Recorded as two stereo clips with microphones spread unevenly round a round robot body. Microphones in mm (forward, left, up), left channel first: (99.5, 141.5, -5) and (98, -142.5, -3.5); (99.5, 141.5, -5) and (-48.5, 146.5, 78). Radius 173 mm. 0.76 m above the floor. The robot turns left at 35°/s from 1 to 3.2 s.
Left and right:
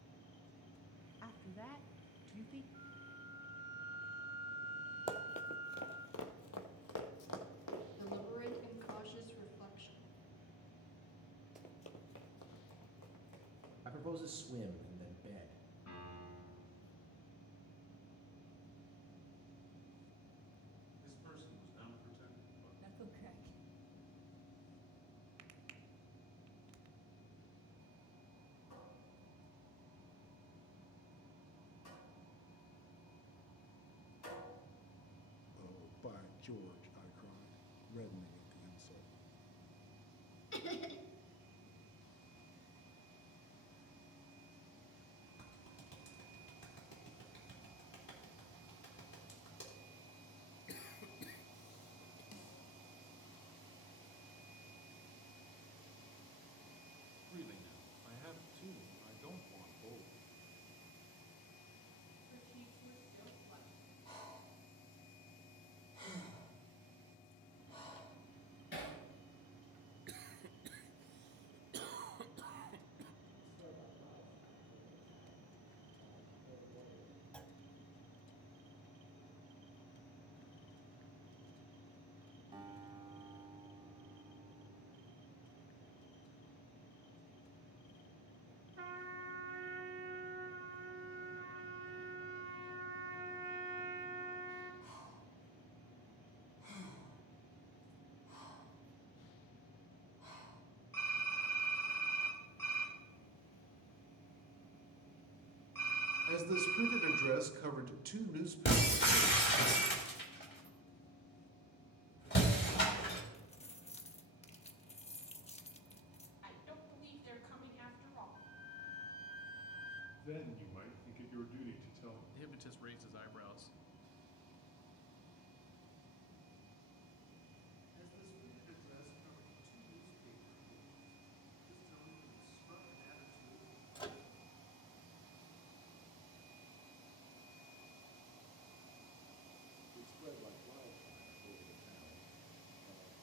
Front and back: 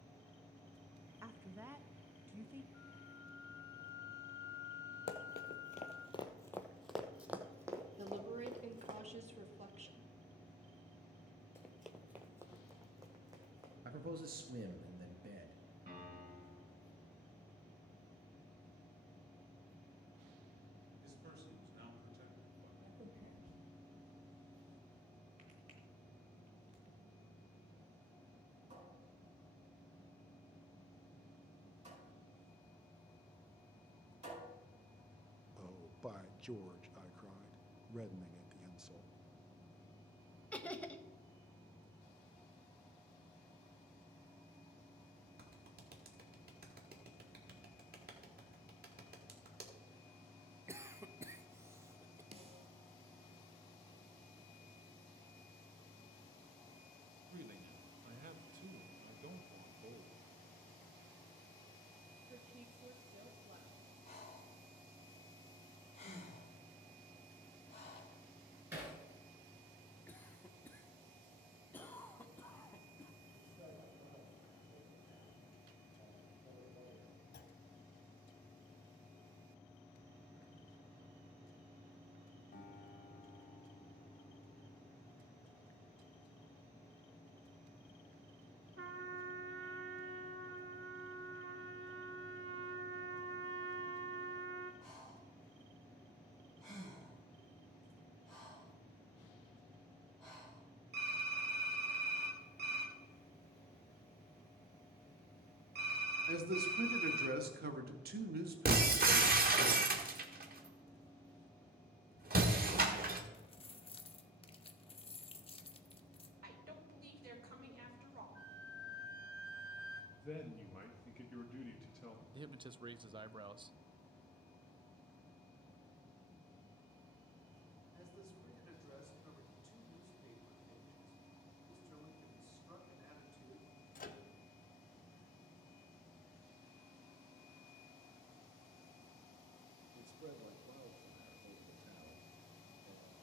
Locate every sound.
1.2 s a woman speaking: 35° left, 0.5 m; by 2.6 s 15° right, 0.5 m
2.7 s a flute: 140° right, 0.6 m; by 6.1 s 155° right, 0.6 m
5.1 s running footsteps: 20° left, 1.1 m; by 9.0 s 135° left, 2.5 m
8.0 s a woman speaking: 115° left, 1.5 m
11.6 s running footsteps: 170° right, 0.7 m; by 13.7 s 120° left, 3.5 m
13.8 s a man speaking: 145° right, 0.6 m
15.9 s a piano: 135° left, 4.5 m
21.0 s a man speaking: 165° left, 2.5 m
22.8 s a crack: 110° right, 0.7 m
28.7 s a cupboard door: 130° left, 4.5 m
35.6 s a man speaking: 55° left, 0.5 m
40.5 s laughter: 55° left, 1.3 m
45.4 s a clap: 150° left, 1.8 m
50.7 s a cough: 70° left, 0.8 m
52.3 s a snare drum: 135° left, 1.1 m
57.3 s a man speaking: 165° right, 0.7 m
62.3 s a woman speaking: 125° left, 1.4 m
64.0 s breathing: 20° left, 2.5 m
68.7 s hammering: 110° left, 4 m
70.1 s a cough: 45° right, 0.6 m
73.3 s a man speaking: 95° left, 5.5 m
77.3 s a clunk: 5° left, 0.7 m
82.5 s a guitar: 15° right, 1.3 m
88.8 s a trumpet: 150° right, 0.9 m
94.8 s breathing: 80° left, 4 m
100.9 s typing on a keyboard: 175° left, 1.9 m
106.3 s a man speaking: 140° right, 0.8 m
108.7 s breaking glass: 155° left, 1.5 m
113.3 s keys jangling: 25° left, 1.0 m
116.4 s a woman speaking: 150° left, 3 m
118.3 s a flute: 115° left, 3 m
120.1 s a man speaking: 40° left, 1.3 m
122.3 s a man speaking: 95° left, 0.6 m
127.9 s a man speaking: 100° left, 4 m
133.9 s a microwave: 15° left, 0.9 m
139.9 s a man speaking: 170° right, 0.7 m